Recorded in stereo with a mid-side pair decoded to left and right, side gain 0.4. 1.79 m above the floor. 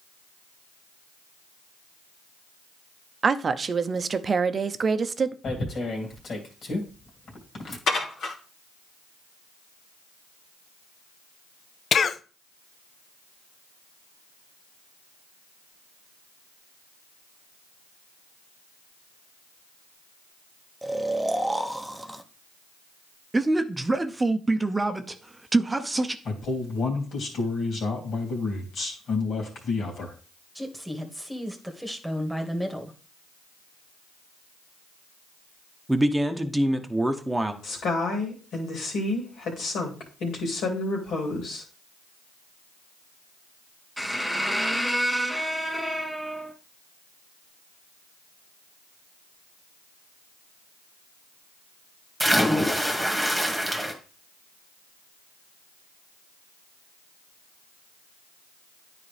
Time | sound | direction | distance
3.2 | a woman speaking | 40° right | 0.7 m
5.4 | tearing paper | 55° left | 3 m
7.9 | dishes clattering | 70° left | 2.5 m
11.9 | a cough | 50° left | 0.5 m
20.8 | snoring | 5° right | 1.0 m
23.3 | a man speaking | 20° right | 0.8 m
26.2 | a man speaking | 65° left | 3 m
30.6 | a woman speaking | straight ahead | 1.8 m
35.9 | a man speaking | 10° right | 1.1 m
37.6 | a woman speaking | 70° left | 3 m
44.0 | a squeak | straight ahead | 2.5 m
52.2 | a splash | 5° right | 2.0 m